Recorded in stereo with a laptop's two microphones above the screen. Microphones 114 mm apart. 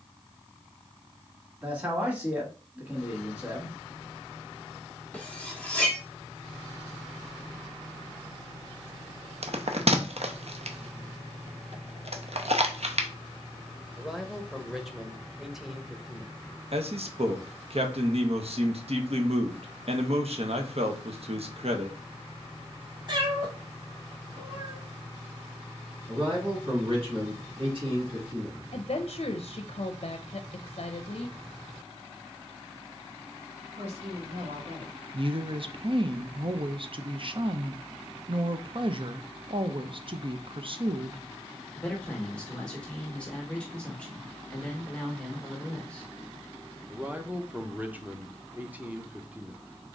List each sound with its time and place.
1.6 s a man speaking: 15° right (ahead or behind), 1.5 m
5.1 s cutlery clinking: 10° left (ahead or behind), 1.0 m
9.4 s a bell: 65° right (ahead or behind), 0.7 m
14.0 s a man speaking: centre (ahead or behind), 1.1 m
16.7 s a man speaking: 60° right (ahead or behind), 0.9 m
23.1 s a cat meowing: 45° right (ahead or behind), 1.2 m
26.1 s a man speaking: 55° right (ahead or behind), 3 m
28.7 s a woman speaking: 60° left (ahead or behind), 0.6 m
33.8 s a woman speaking: 85° right, 2 m
35.1 s a woman speaking: 50° right (ahead or behind), 0.6 m
41.8 s a man speaking: 10° left (ahead or behind), 1.2 m
46.9 s a man speaking: 15° right (ahead or behind), 0.9 m